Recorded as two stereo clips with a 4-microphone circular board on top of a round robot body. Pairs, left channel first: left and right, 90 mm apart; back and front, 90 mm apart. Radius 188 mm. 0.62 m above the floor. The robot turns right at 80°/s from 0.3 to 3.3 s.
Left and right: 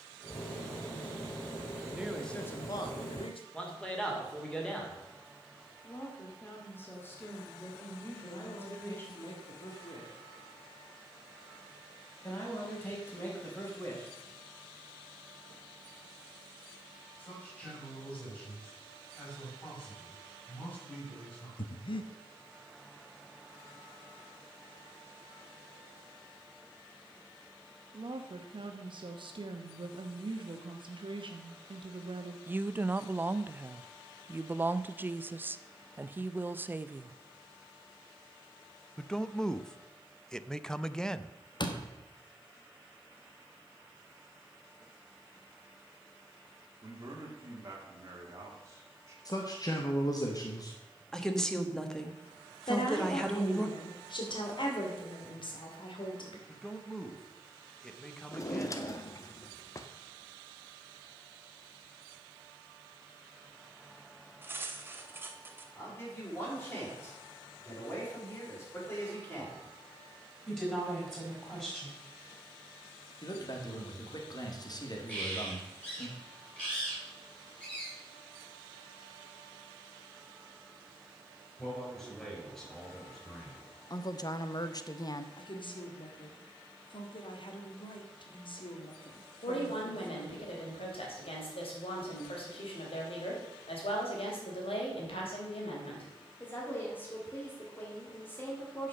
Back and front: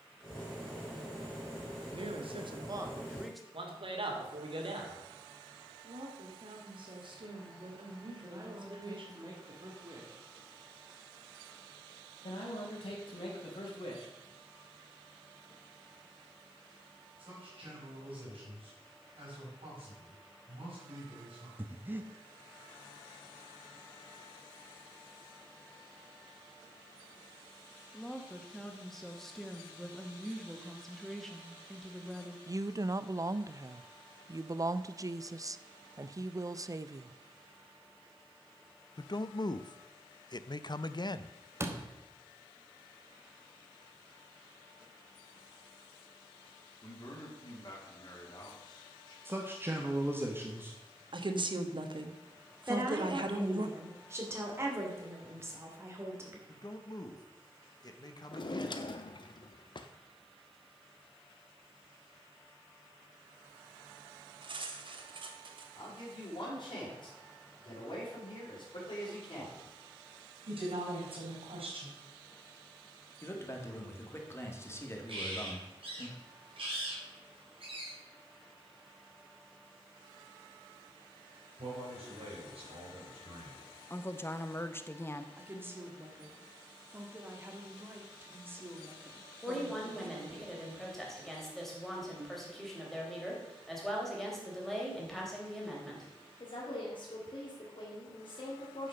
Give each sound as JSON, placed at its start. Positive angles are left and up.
{"t": 1.8, "sound": "a man speaking", "azimuth_deg": -30, "distance_m": 1.5}
{"t": 3.5, "sound": "a man speaking", "azimuth_deg": 10, "distance_m": 2.5}
{"t": 5.8, "sound": "a woman speaking", "azimuth_deg": 25, "distance_m": 2.0}
{"t": 8.2, "sound": "a man speaking", "azimuth_deg": 50, "distance_m": 2.0}
{"t": 12.2, "sound": "a man speaking", "azimuth_deg": 155, "distance_m": 3.5}
{"t": 17.2, "sound": "a man speaking", "azimuth_deg": 15, "distance_m": 6.0}
{"t": 21.6, "sound": "breathing", "azimuth_deg": 70, "distance_m": 0.9}
{"t": 27.9, "sound": "a woman speaking", "azimuth_deg": -95, "distance_m": 1.3}
{"t": 32.5, "sound": "a woman speaking", "azimuth_deg": -30, "distance_m": 0.6}
{"t": 39.0, "sound": "a man speaking", "azimuth_deg": 170, "distance_m": 0.7}
{"t": 41.6, "sound": "a door slam", "azimuth_deg": 60, "distance_m": 1.2}
{"t": 46.8, "sound": "a man speaking", "azimuth_deg": -145, "distance_m": 2.5}
{"t": 49.2, "sound": "a man speaking", "azimuth_deg": 60, "distance_m": 1.3}
{"t": 51.1, "sound": "a woman speaking", "azimuth_deg": 5, "distance_m": 1.4}
{"t": 52.7, "sound": "a woman speaking", "azimuth_deg": 60, "distance_m": 2.5}
{"t": 56.5, "sound": "a man speaking", "azimuth_deg": 170, "distance_m": 1.5}
{"t": 58.3, "sound": "a drawer", "azimuth_deg": 145, "distance_m": 0.6}
{"t": 64.4, "sound": "cutlery clinking", "azimuth_deg": -25, "distance_m": 1.1}
{"t": 65.8, "sound": "a man speaking", "azimuth_deg": 155, "distance_m": 4.5}
{"t": 70.5, "sound": "a woman speaking", "azimuth_deg": 5, "distance_m": 5.0}
{"t": 73.2, "sound": "a man speaking", "azimuth_deg": 125, "distance_m": 2.0}
{"t": 75.1, "sound": "a bird", "azimuth_deg": 15, "distance_m": 5.0}
{"t": 81.6, "sound": "a man speaking", "azimuth_deg": 5, "distance_m": 6.5}
{"t": 83.9, "sound": "a woman speaking", "azimuth_deg": 120, "distance_m": 0.9}
{"t": 85.4, "sound": "a woman speaking", "azimuth_deg": 65, "distance_m": 1.8}
{"t": 89.4, "sound": "a woman speaking", "azimuth_deg": 95, "distance_m": 3.5}
{"t": 96.4, "sound": "a woman speaking", "azimuth_deg": 160, "distance_m": 2.5}